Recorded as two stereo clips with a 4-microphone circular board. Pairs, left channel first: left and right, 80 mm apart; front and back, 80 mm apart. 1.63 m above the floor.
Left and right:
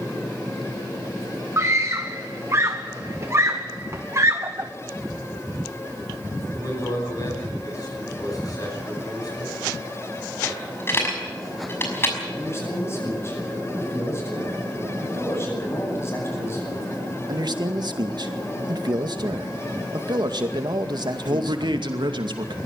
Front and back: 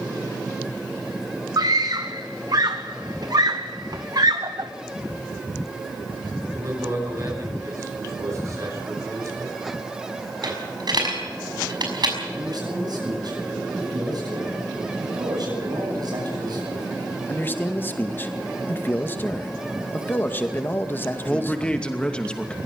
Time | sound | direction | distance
1.6 | a scream | 145° right | 1.0 m
6.5 | a man speaking | 130° left | 10 m
10.4 | a dropped coin | 150° left | 6 m
12.3 | a man speaking | 145° left | 8.5 m
17.3 | a man speaking | 65° right | 1.9 m
21.2 | a man speaking | 75° right | 2.5 m